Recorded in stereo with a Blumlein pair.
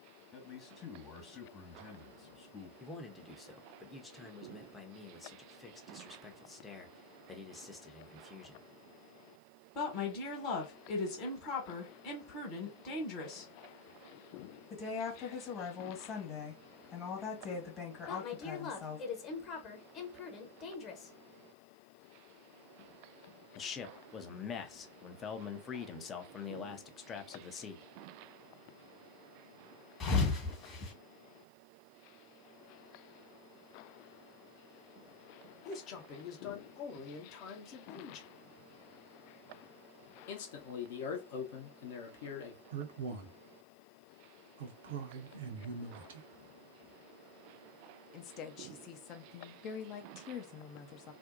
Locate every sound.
0.3 s a man speaking: 25° left, 1.3 m
2.8 s a man speaking: 5° left, 0.7 m
9.8 s a woman speaking: 40° left, 1.2 m
14.7 s a woman speaking: 25° left, 1.2 m
18.1 s a woman speaking: 30° left, 1.1 m
23.6 s a man speaking: 25° left, 0.5 m
30.0 s a thud: 25° left, 1.3 m
35.6 s a man speaking: 35° left, 0.8 m
40.3 s a man speaking: 55° left, 0.7 m
42.7 s a man speaking: 55° right, 0.6 m
48.1 s a woman speaking: 35° left, 0.5 m